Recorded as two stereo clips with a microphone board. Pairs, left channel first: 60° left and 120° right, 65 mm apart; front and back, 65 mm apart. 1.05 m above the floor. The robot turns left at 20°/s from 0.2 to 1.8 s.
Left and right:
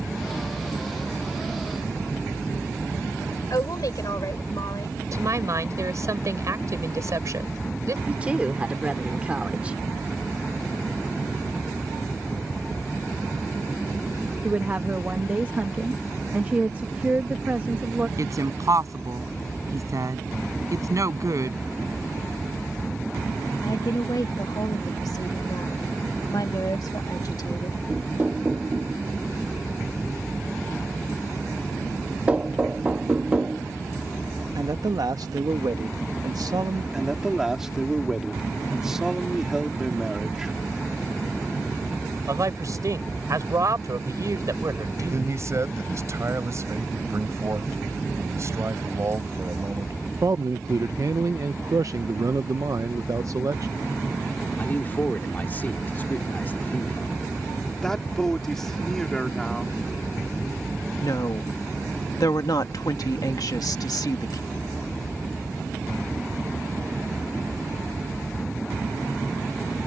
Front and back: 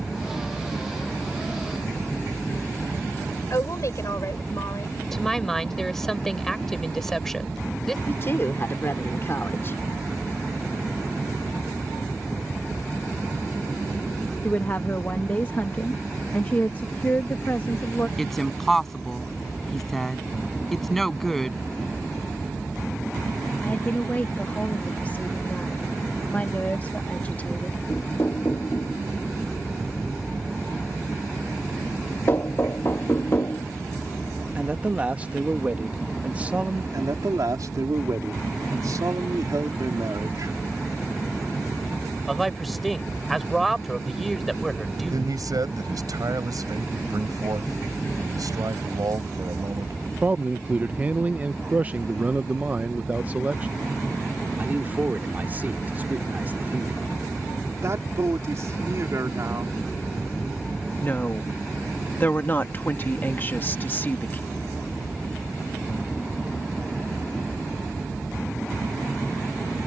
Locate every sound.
3.5 s a woman speaking: 35° left
5.1 s a woman speaking: 85° right
8.1 s a woman speaking: 50° right
14.4 s a woman speaking: 60° right
18.2 s a woman speaking: 85° right
23.6 s a woman speaking: 65° left
27.9 s knocking: 50° right
34.5 s a man speaking: 110° right
36.9 s a man speaking: 155° left
42.3 s a man speaking: 90° right
45.1 s a man speaking: 165° right
50.2 s a man speaking: 120° right
54.6 s a man speaking: 120° left
57.8 s a man speaking: 140° left
61.0 s a woman speaking: 55° left